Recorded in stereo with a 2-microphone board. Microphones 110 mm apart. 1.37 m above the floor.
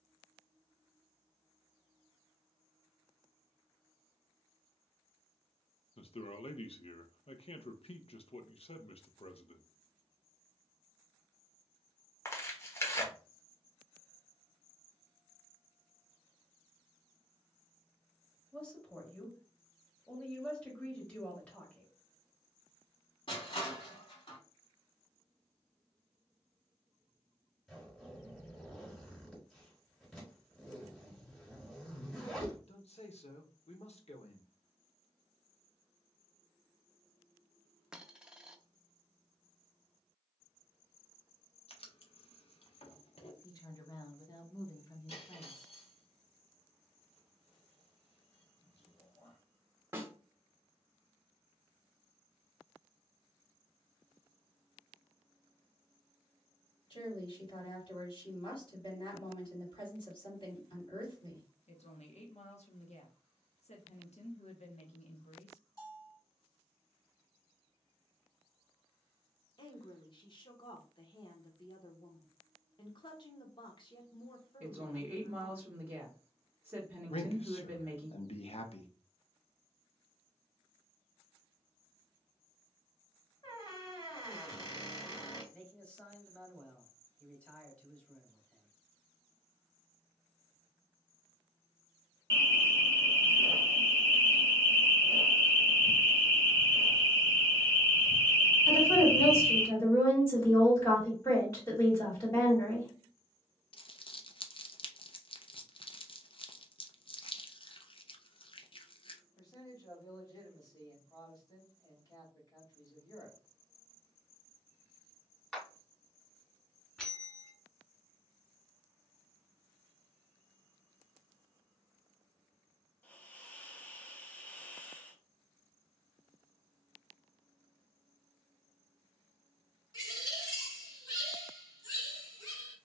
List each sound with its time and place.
6.0 s a man speaking: 65° left (ahead or behind), 0.6 m
12.2 s tearing paper: 25° left (ahead or behind), 1.1 m
18.5 s a woman speaking: 10° left (ahead or behind), 1.9 m
23.3 s crushing: 50° left (ahead or behind), 2.5 m
27.7 s a zipper: 10° left (ahead or behind), 3 m
32.7 s a man speaking: 75° left (ahead or behind), 1.1 m
37.9 s a dropped coin: 5° right (ahead or behind), 0.7 m
41.7 s writing: 60° left (ahead or behind), 1.0 m
43.4 s a woman speaking: 35° left (ahead or behind), 1.2 m
45.1 s cutlery clinking: 65° left (ahead or behind), 1.4 m
49.9 s a snare drum: 20° right (ahead or behind), 1.1 m
56.9 s a woman speaking: 55° left (ahead or behind), 3 m
61.7 s a woman speaking: 85° left, 1.0 m
65.8 s a bell: 35° left (ahead or behind), 2 m
69.6 s a woman speaking: 45° left (ahead or behind), 1.3 m
74.6 s a woman speaking: 15° right (ahead or behind), 1.4 m
77.1 s a man speaking: 65° left (ahead or behind), 0.8 m
83.4 s a squeak: 45° left (ahead or behind), 3.5 m
85.5 s a man speaking: 10° left (ahead or behind), 2.0 m
92.3 s an alarm: 20° left (ahead or behind), 1.6 m
98.7 s a woman speaking: 30° left (ahead or behind), 2.5 m
103.7 s crumpling: 55° left (ahead or behind), 0.6 m
109.4 s a man speaking: 40° left (ahead or behind), 2.5 m
115.5 s a clap: 10° left (ahead or behind), 2.5 m
117.0 s a bell: 10° left (ahead or behind), 2.5 m
123.0 s a hiss: 15° left (ahead or behind), 0.8 m
129.9 s a bird: 40° left (ahead or behind), 2.5 m